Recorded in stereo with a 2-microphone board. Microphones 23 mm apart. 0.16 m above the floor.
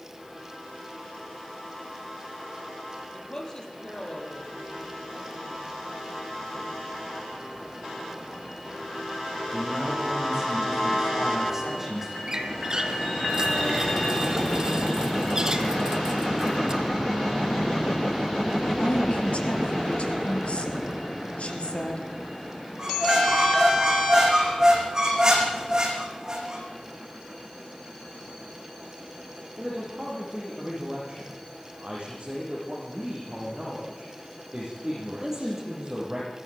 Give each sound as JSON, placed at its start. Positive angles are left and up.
{"t": 3.1, "sound": "a woman speaking", "side_deg": 20, "distance_m": 4.0}
{"t": 9.5, "sound": "a man speaking", "side_deg": -20, "distance_m": 7.5}
{"t": 12.3, "sound": "a squeak", "side_deg": -35, "distance_m": 1.4}
{"t": 18.8, "sound": "a woman speaking", "side_deg": 60, "distance_m": 3.5}
{"t": 22.8, "sound": "a squeak", "side_deg": -25, "distance_m": 5.0}
{"t": 29.6, "sound": "a man speaking", "side_deg": -35, "distance_m": 5.5}
{"t": 35.2, "sound": "a woman speaking", "side_deg": -25, "distance_m": 4.5}